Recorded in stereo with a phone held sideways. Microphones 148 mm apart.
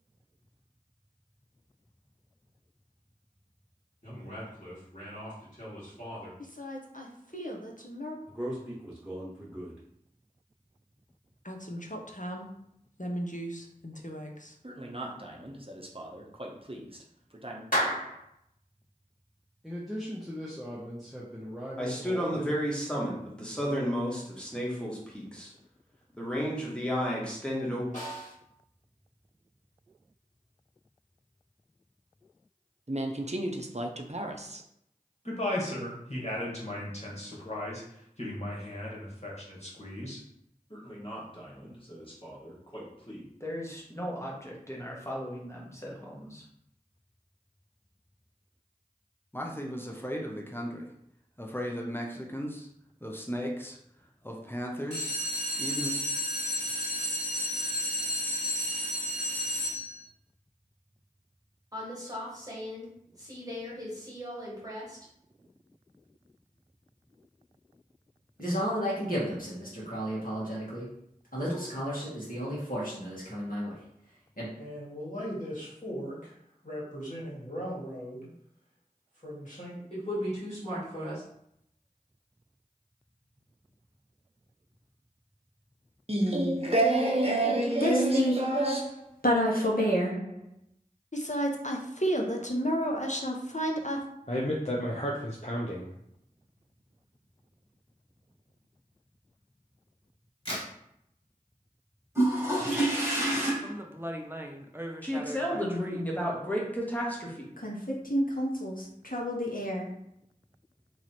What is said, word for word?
Young Radcliffe ran off to tell his father. Besides, I feel that tomorrow... The grosbeak was gone for good. Add some chopped ham, lemon juice, and two eggs. Certainly not, Diamond, said his father, quite pleased. For Diamond... In addition to this oddments have been arrived... I stood on the very summit of the southernmost of Snæfell's peaks. The range of the eye extended over... The man continued his flight to Paris. Goodbye, sir, he added to my intense surprise, giving my hand an affectionate squeeze. Certainly not, Diamond, said his father, quite pleased. There is no object in our following them, said Holmes. Martha was afraid of the country, afraid of Mexicans, of snakes, of panthers, even... On the soft sand, see there his seal impressed. It is all that I can give him, said Mister Crawley apologetically. A little scholarship is the only fortune that has come in my way. And, and we'll lay this fork, representing the railroad, from Saint It would be too smart for us. Eat there, listening for us, but I forbear. Besides, I feel that tomorrow I shall find a... I admit that my heart was pounding. From the bloody lane, overshadowed... She excelled in reading about great catastrophe. Conflicting counsels troubled the air.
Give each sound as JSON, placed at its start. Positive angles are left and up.
{"t": 4.0, "sound": "a man speaking", "side_deg": 55, "distance_m": 1.7}
{"t": 6.4, "sound": "a woman speaking", "side_deg": 65, "distance_m": 0.8}
{"t": 8.3, "sound": "a man speaking", "side_deg": -10, "distance_m": 1.0}
{"t": 11.4, "sound": "a woman speaking", "side_deg": 60, "distance_m": 0.6}
{"t": 14.6, "sound": "a man speaking", "side_deg": -40, "distance_m": 0.7}
{"t": 17.7, "sound": "a clap", "side_deg": 75, "distance_m": 1.9}
{"t": 19.6, "sound": "a man speaking", "side_deg": 0, "distance_m": 0.6}
{"t": 21.8, "sound": "a man speaking", "side_deg": 5, "distance_m": 1.1}
{"t": 27.9, "sound": "a snare drum", "side_deg": 55, "distance_m": 1.7}
{"t": 32.9, "sound": "a woman speaking", "side_deg": -50, "distance_m": 0.5}
{"t": 35.2, "sound": "a man speaking", "side_deg": 45, "distance_m": 1.3}
{"t": 40.7, "sound": "a man speaking", "side_deg": 35, "distance_m": 1.4}
{"t": 43.4, "sound": "a man speaking", "side_deg": 20, "distance_m": 1.0}
{"t": 49.3, "sound": "a man speaking", "side_deg": 15, "distance_m": 0.5}
{"t": 54.9, "sound": "a bell", "side_deg": 45, "distance_m": 2.0}
{"t": 61.7, "sound": "a woman speaking", "side_deg": -25, "distance_m": 1.4}
{"t": 68.4, "sound": "a man speaking", "side_deg": 70, "distance_m": 1.4}
{"t": 74.6, "sound": "a man speaking", "side_deg": 60, "distance_m": 1.8}
{"t": 79.9, "sound": "a woman speaking", "side_deg": 45, "distance_m": 1.9}
{"t": 86.1, "sound": "singing", "side_deg": -45, "distance_m": 0.6}
{"t": 87.8, "sound": "a woman speaking", "side_deg": 75, "distance_m": 1.2}
{"t": 91.1, "sound": "a woman speaking", "side_deg": 55, "distance_m": 0.6}
{"t": 94.3, "sound": "a man speaking", "side_deg": 50, "distance_m": 0.5}
{"t": 100.5, "sound": "a crack", "side_deg": 40, "distance_m": 2.5}
{"t": 102.2, "sound": "a toilet flushing", "side_deg": -20, "distance_m": 1.6}
{"t": 103.6, "sound": "a woman speaking", "side_deg": -15, "distance_m": 0.5}
{"t": 105.0, "sound": "a woman speaking", "side_deg": 10, "distance_m": 0.9}
{"t": 107.6, "sound": "a woman speaking", "side_deg": 70, "distance_m": 1.0}